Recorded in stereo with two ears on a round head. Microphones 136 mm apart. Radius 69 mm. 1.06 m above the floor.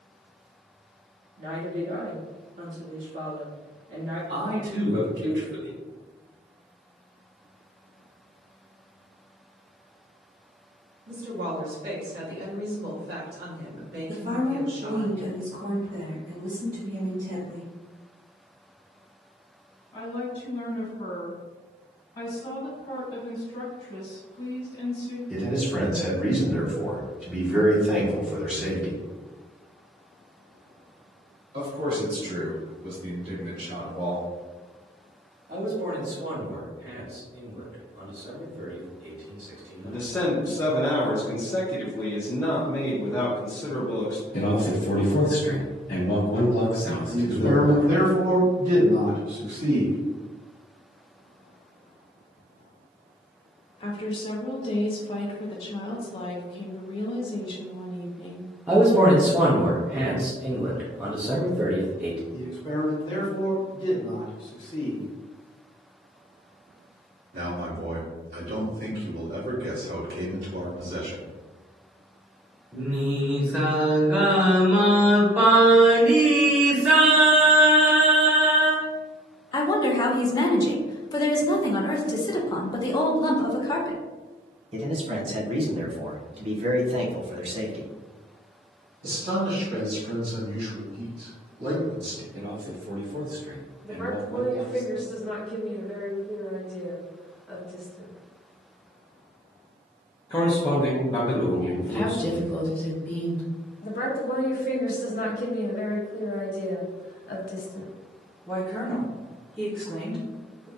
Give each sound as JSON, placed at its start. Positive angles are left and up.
{"t": 1.4, "sound": "a woman speaking", "side_deg": -50, "distance_m": 1.9}
{"t": 4.3, "sound": "a man speaking", "side_deg": -60, "distance_m": 1.7}
{"t": 11.1, "sound": "a woman speaking", "side_deg": -75, "distance_m": 1.6}
{"t": 14.1, "sound": "a woman speaking", "side_deg": -45, "distance_m": 1.3}
{"t": 19.9, "sound": "a woman speaking", "side_deg": 35, "distance_m": 1.5}
{"t": 25.3, "sound": "a man speaking", "side_deg": -5, "distance_m": 1.0}
{"t": 31.5, "sound": "a man speaking", "side_deg": -75, "distance_m": 2.0}
{"t": 35.5, "sound": "a man speaking", "side_deg": -55, "distance_m": 1.9}
{"t": 39.8, "sound": "a man speaking", "side_deg": 20, "distance_m": 0.5}
{"t": 44.3, "sound": "a man speaking", "side_deg": 55, "distance_m": 0.9}
{"t": 47.1, "sound": "a man speaking", "side_deg": -50, "distance_m": 1.2}
{"t": 53.8, "sound": "a woman speaking", "side_deg": 35, "distance_m": 0.7}
{"t": 58.7, "sound": "a man speaking", "side_deg": -10, "distance_m": 0.6}
{"t": 62.3, "sound": "a man speaking", "side_deg": 30, "distance_m": 1.0}
{"t": 67.3, "sound": "a man speaking", "side_deg": -75, "distance_m": 1.6}
{"t": 72.7, "sound": "singing", "side_deg": -10, "distance_m": 0.8}
{"t": 79.5, "sound": "a woman speaking", "side_deg": 25, "distance_m": 0.6}
{"t": 84.7, "sound": "a man speaking", "side_deg": -40, "distance_m": 0.6}
{"t": 89.0, "sound": "a man speaking", "side_deg": -50, "distance_m": 1.7}
{"t": 92.3, "sound": "a man speaking", "side_deg": -70, "distance_m": 1.4}
{"t": 93.8, "sound": "a woman speaking", "side_deg": 5, "distance_m": 1.0}
{"t": 100.3, "sound": "a man speaking", "side_deg": 20, "distance_m": 0.6}
{"t": 101.9, "sound": "a woman speaking", "side_deg": 10, "distance_m": 0.7}
{"t": 103.8, "sound": "a woman speaking", "side_deg": 60, "distance_m": 0.9}
{"t": 108.5, "sound": "a woman speaking", "side_deg": 0, "distance_m": 0.9}